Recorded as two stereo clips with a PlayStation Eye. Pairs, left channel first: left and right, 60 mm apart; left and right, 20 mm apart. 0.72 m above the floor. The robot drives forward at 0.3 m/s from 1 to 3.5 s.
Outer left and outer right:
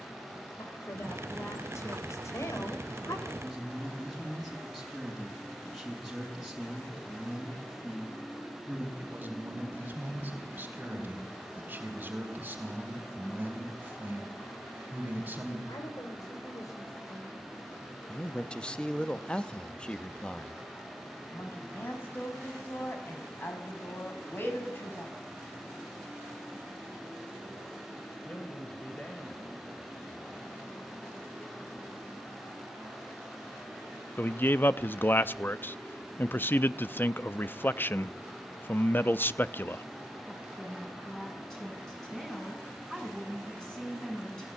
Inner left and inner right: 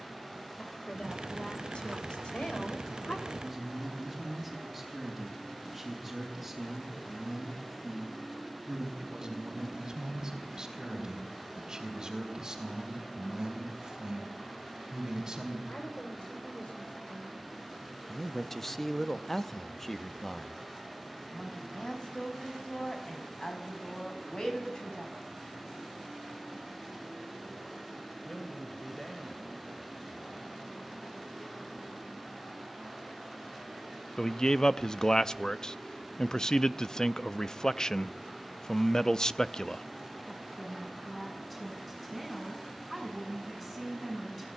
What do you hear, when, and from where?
0.6 s a woman speaking: 50° left (ahead or behind), 3.5 m; by 3.2 s 55° left (ahead or behind), 3.5 m
3.3 s a man speaking: centre (ahead or behind), 6.5 m
9.0 s a man speaking: 30° right (ahead or behind), 5 m
15.7 s a woman speaking: 70° left (ahead or behind), 3 m
18.1 s a man speaking: 15° left (ahead or behind), 1.0 m
21.3 s a woman speaking: 40° left (ahead or behind), 5 m
28.2 s a man speaking: 25° left (ahead or behind), 3.5 m
34.2 s a man speaking: 35° left (ahead or behind), 0.6 m
40.3 s a woman speaking: 10° left (ahead or behind), 8 m